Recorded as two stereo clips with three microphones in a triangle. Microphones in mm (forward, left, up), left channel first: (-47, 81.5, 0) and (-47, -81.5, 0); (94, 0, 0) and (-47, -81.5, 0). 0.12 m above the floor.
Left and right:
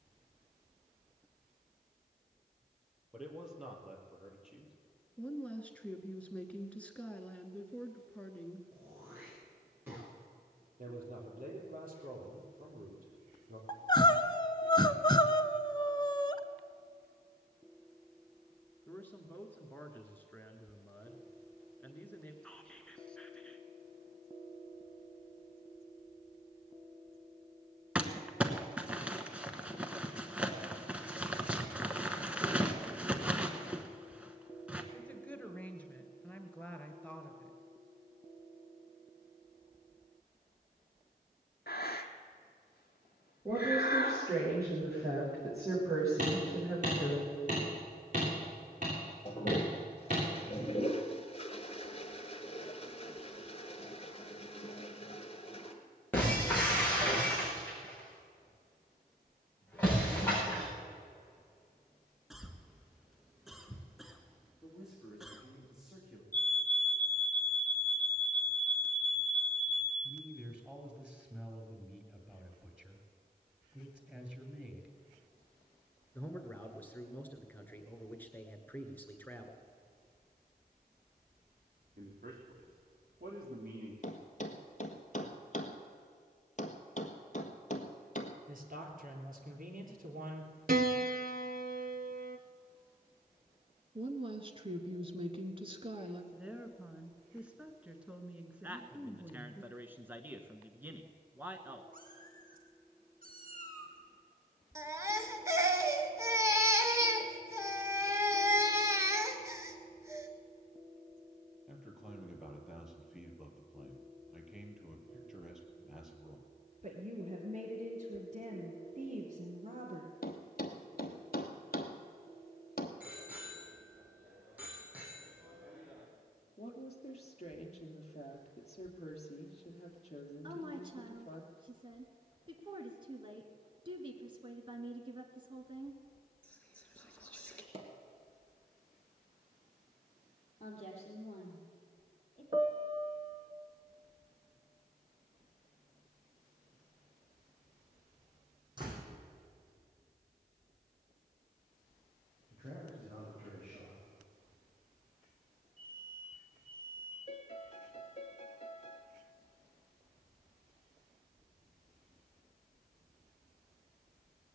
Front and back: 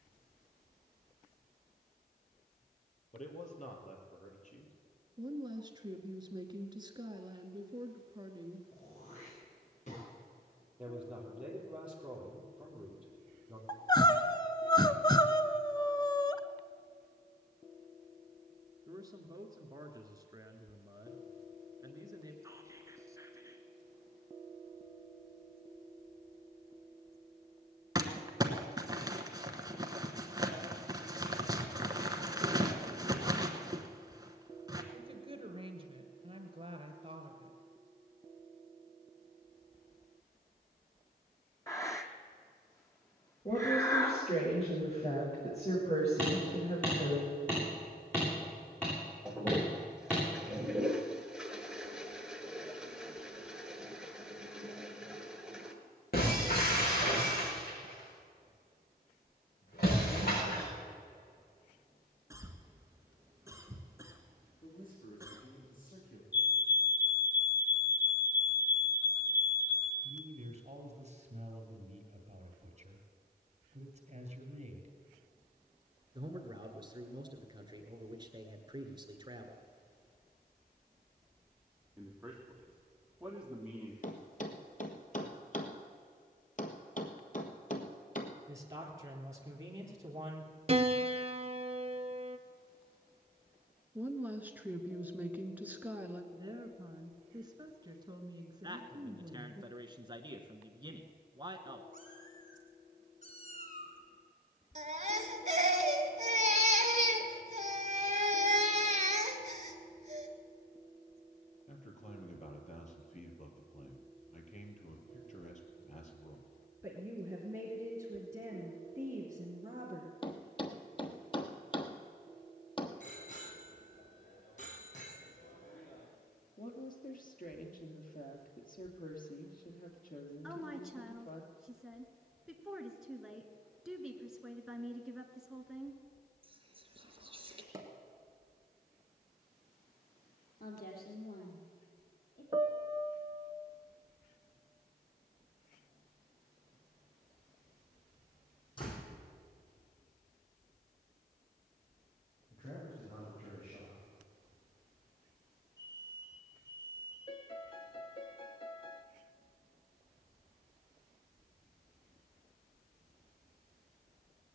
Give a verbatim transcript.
But it was not left for her to choose. One last trip he was making to Skyland before departing. There was not a blade of grass growing from root, nor... There were some boats and barges astray under the mud, and these enabled... It's a good arrangement, and I'm glad I thought of it. What was there strange in the fact that Sir Percy should have observed? The whispers are beginning to circulate. To me, there's always the smell of the meat about a butcher, but it's as you're made. The homeward route was through most of the country over which they had previously traveled. In the first place, what is the meaning? This doctrine was convenient to one. One last trip he was making to Skyland. Thereupon, the spectre told me exactly. That had been the Terran Federation's idea from the beginning. Why else? After climbing about a thousand feet above the plain, I came to a picturesque mass of rock. But you have made it into a den of thieves and robbers. What was there strange in the fact that Sir Percy should have chosen oh, to my child, fun? She said, before it is too late, do be persuaded by me to give up this whole thing. Objection one. It the travelers did not appear to shock.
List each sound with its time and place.
3.1 s a man speaking: 5° right, 3 m
5.2 s a woman speaking: 165° left, 1.3 m
8.7 s throat clearing: 15° right, 7.5 m
10.8 s a man speaking: 70° right, 4 m
13.7 s crying: 60° left, 0.6 m
18.9 s a man speaking: 160° left, 1.5 m
22.4 s whispering: 165° left, 1.4 m
27.9 s crumpling: 160° right, 1.1 m
34.9 s a woman speaking: 170° left, 1.8 m
41.7 s breathing: 100° left, 1.1 m
43.5 s a woman speaking: 20° right, 8 m
46.2 s hammering: 55° right, 7.5 m
49.2 s a toilet flushing: 125° left, 1.6 m
56.1 s breaking glass: 10° left, 6.5 m
62.3 s a cough: 175° right, 1.6 m
64.6 s a man speaking: 5° right, 8 m
66.3 s a fire alarm: 30° left, 2.5 m
70.0 s a man speaking: 175° right, 2.5 m
76.2 s a man speaking: 165° left, 1.6 m
82.0 s a man speaking: 65° right, 4 m
84.0 s a thud: 55° left, 1.3 m
88.5 s a man speaking: 85° right, 3 m
90.7 s a piano: 105° right, 0.8 m
94.0 s a woman speaking: 80° right, 1.2 m
96.3 s a woman speaking: 165° right, 1.5 m
98.6 s a man speaking: 155° right, 1.2 m
101.9 s a cat meowing: 115° right, 1.9 m
104.8 s a baby crying: 155° right, 1.2 m
111.7 s a man speaking: 5° right, 2.5 m
116.8 s a woman speaking: 85° right, 2 m
120.2 s a thud: 85° left, 1.1 m
123.0 s a bicycle bell: 10° right, 3.5 m
126.6 s a woman speaking: 50° left, 2.5 m
130.4 s a woman speaking: 65° right, 1.6 m
136.4 s whispering: 170° left, 2 m
137.7 s a pop: 95° right, 2 m
140.6 s a woman speaking: 45° left, 3.5 m
142.5 s a piano: 115° right, 0.9 m
148.8 s a door slam: 30° right, 3.5 m
152.5 s a man speaking: 30° right, 7.5 m
155.8 s an alarm: 35° right, 7 m
157.3 s a piano: 65° left, 0.8 m